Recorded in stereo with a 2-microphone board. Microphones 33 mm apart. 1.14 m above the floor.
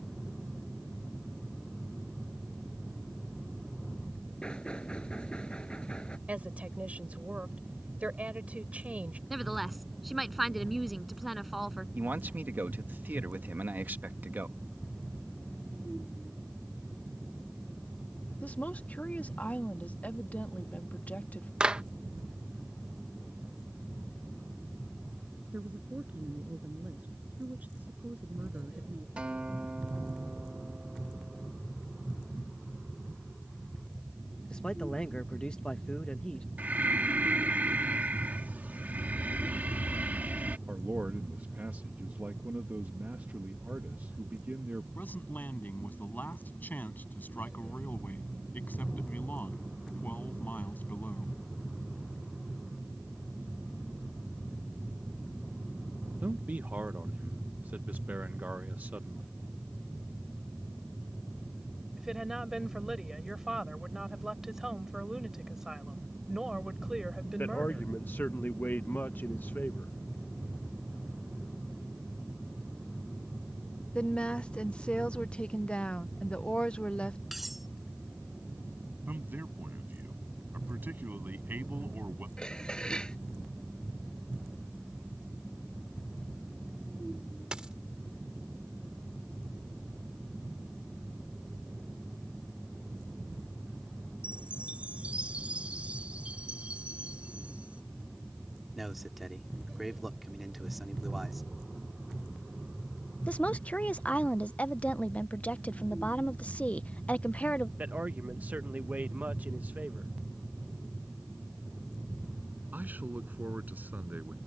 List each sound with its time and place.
4.4 s knocking: 30° left (ahead or behind)
6.3 s a woman speaking: 45° right (ahead or behind)
9.3 s a woman speaking: 5° right (ahead or behind)
11.9 s a man speaking: 75° right (ahead or behind)
18.4 s a woman speaking: 55° left (ahead or behind)
21.6 s a clap: 30° right (ahead or behind)
25.5 s a woman speaking: 60° right (ahead or behind)
29.2 s a guitar: 40° right (ahead or behind)
34.5 s a man speaking: 30° left (ahead or behind)
36.6 s breathing: 60° right (ahead or behind)
40.7 s a man speaking: 65° right (ahead or behind)
45.0 s a man speaking: 70° left (ahead or behind)
56.2 s a man speaking: 60° right (ahead or behind)
62.0 s a woman speaking: 15° right (ahead or behind)
67.4 s a man speaking: 80° left
74.0 s a woman speaking: 35° left (ahead or behind)
77.3 s cutlery clinking: 5° right (ahead or behind)
79.1 s a man speaking: 80° right
82.4 s dishes clattering: 30° left (ahead or behind)
87.5 s a dropped coin: 30° right (ahead or behind)
94.2 s a chime: 35° right (ahead or behind)
98.8 s a man speaking: centre (ahead or behind)
103.3 s a woman speaking: 50° left (ahead or behind)
107.8 s a man speaking: 55° right (ahead or behind)
112.7 s a man speaking: 70° right (ahead or behind)